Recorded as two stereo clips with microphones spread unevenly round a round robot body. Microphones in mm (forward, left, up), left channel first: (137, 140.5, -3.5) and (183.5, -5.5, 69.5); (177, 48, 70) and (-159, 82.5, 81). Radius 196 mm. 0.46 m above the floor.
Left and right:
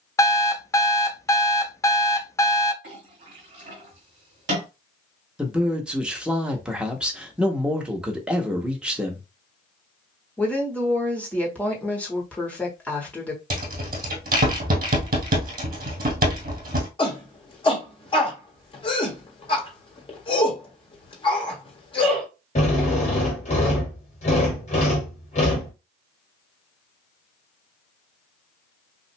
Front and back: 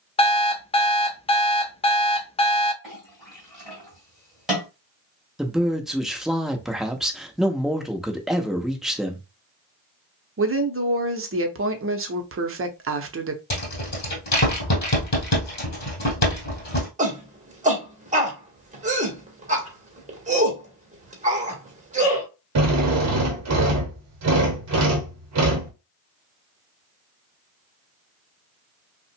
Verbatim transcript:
The birds which fly, perhaps, no mortal could ever reach them. Within doors, the appointments were perfect after the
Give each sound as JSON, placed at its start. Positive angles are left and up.
{"t": 0.2, "sound": "an alarm clock", "azimuth_deg": 65, "distance_m": 0.6}
{"t": 2.8, "sound": "a clink", "azimuth_deg": -95, "distance_m": 1.9}
{"t": 5.4, "sound": "a man speaking", "azimuth_deg": 80, "distance_m": 0.9}
{"t": 10.4, "sound": "a woman speaking", "azimuth_deg": 145, "distance_m": 0.9}
{"t": 13.5, "sound": "a rattle", "azimuth_deg": -75, "distance_m": 2.5}
{"t": 17.0, "sound": "a shout", "azimuth_deg": 105, "distance_m": 1.7}
{"t": 22.6, "sound": "a drill", "azimuth_deg": 130, "distance_m": 1.0}